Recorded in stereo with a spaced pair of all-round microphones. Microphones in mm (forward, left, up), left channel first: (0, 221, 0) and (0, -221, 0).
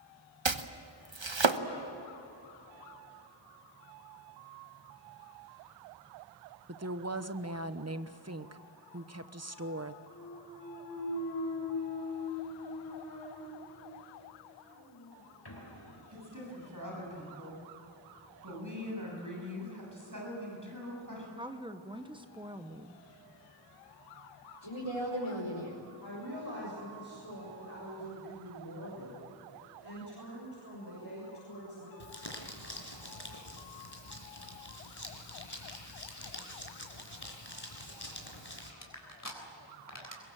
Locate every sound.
0.5 s chopping: 70° right (ahead or behind), 1.0 m
6.7 s a woman speaking: 35° right (ahead or behind), 1.0 m
10.1 s a clunk: 55° left (ahead or behind), 3 m
16.1 s a woman speaking: 40° right (ahead or behind), 8 m
21.4 s a woman speaking: 10° right (ahead or behind), 1.1 m
24.6 s a woman speaking: 80° left, 4.5 m
26.0 s a woman speaking: 55° right (ahead or behind), 7.5 m
32.0 s crumpling: 60° left (ahead or behind), 3.5 m
38.8 s crushing: 40° left (ahead or behind), 4 m